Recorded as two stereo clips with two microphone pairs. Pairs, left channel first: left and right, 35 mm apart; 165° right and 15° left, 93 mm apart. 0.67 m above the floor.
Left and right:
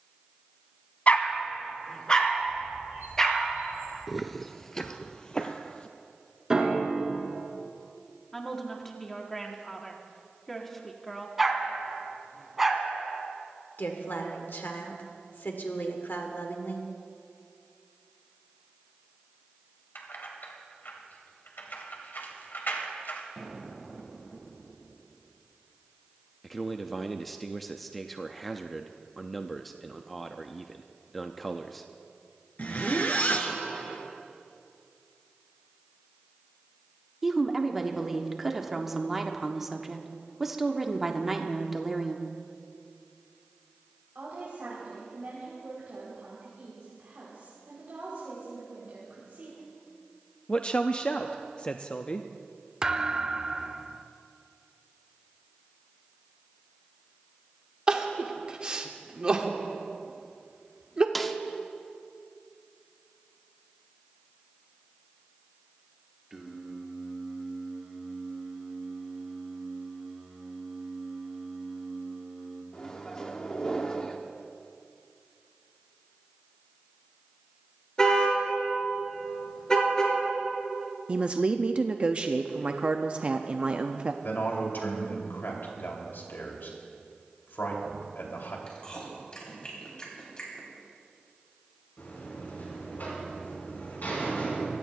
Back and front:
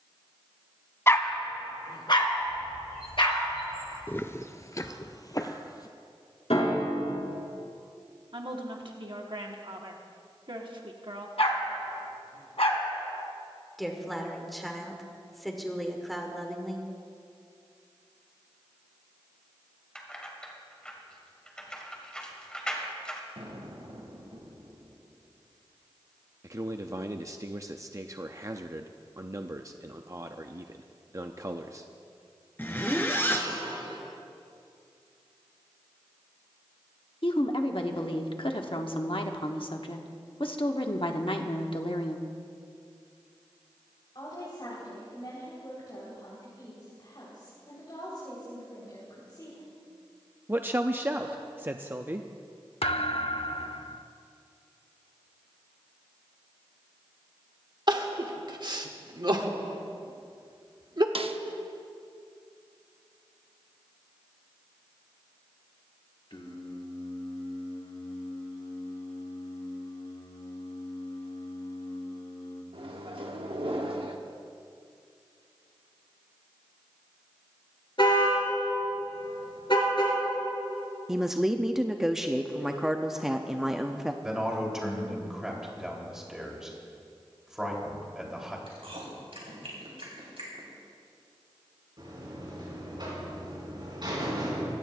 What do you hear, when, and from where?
1.1 s a dog barking: 130° left, 1.0 m; by 3.4 s 165° left, 3 m
2.4 s a bird: 75° right, 7 m
4.1 s footsteps: 175° right, 0.6 m; by 5.9 s 145° left, 1.3 m
6.5 s a piano: 160° right, 4 m
8.3 s a woman speaking: 5° left, 1.3 m
11.4 s a dog barking: 175° right, 1.8 m
13.8 s a woman speaking: 100° left, 1.6 m
19.9 s keys jangling: 110° left, 1.9 m
23.4 s an explosion: 5° right, 2.5 m
26.4 s a man speaking: straight ahead, 0.5 m
32.6 s a zipper: 125° left, 1.6 m
37.2 s a woman speaking: 170° right, 1.2 m
44.1 s a woman speaking: 130° right, 4 m
50.5 s a man speaking: 60° left, 0.5 m
52.8 s a thud: 160° right, 0.6 m
57.9 s crying: 30° right, 1.1 m
61.1 s a snare drum: straight ahead, 0.6 m
66.3 s singing: 170° right, 1.6 m
72.7 s a microwave: 20° left, 1.2 m
78.0 s a car horn: 160° left, 4 m
81.1 s a woman speaking: 70° right, 0.6 m
84.2 s a man speaking: 95° left, 3.5 m
88.7 s chewing: 25° left, 4.5 m
92.0 s a buzzer: 55° left, 6 m